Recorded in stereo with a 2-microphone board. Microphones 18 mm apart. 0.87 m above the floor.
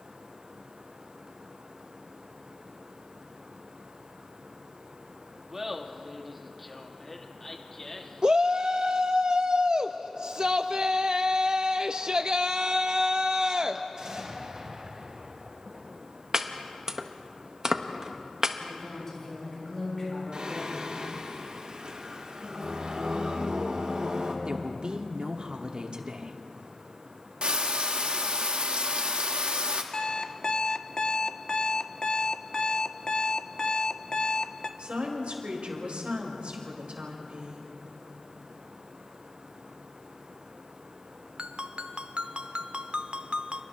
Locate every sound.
5.5 s laughter: 20° right (ahead or behind), 1.9 m; by 9.2 s 40° left (ahead or behind), 2.5 m
8.2 s a shout: 45° right (ahead or behind), 0.5 m
13.9 s an explosion: 40° right (ahead or behind), 3.5 m
16.3 s chopping: 35° right (ahead or behind), 1.2 m
18.6 s a woman speaking: 20° left (ahead or behind), 10 m
20.3 s singing: 55° right (ahead or behind), 2.5 m
24.4 s a woman speaking: 55° right (ahead or behind), 1.8 m
27.4 s frying: 70° right (ahead or behind), 1.3 m
29.9 s an alarm clock: 45° left (ahead or behind), 0.7 m
34.8 s a woman speaking: 80° right, 4.5 m
41.4 s a ringtone: 65° right (ahead or behind), 0.8 m